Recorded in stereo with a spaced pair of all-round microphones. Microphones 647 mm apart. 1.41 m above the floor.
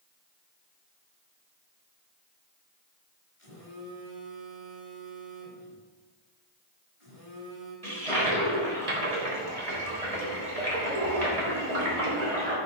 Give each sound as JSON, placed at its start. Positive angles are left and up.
{"t": 3.4, "sound": "a phone buzzing", "side_deg": 50, "distance_m": 6.0}
{"t": 7.8, "sound": "a toilet flushing", "side_deg": -65, "distance_m": 3.5}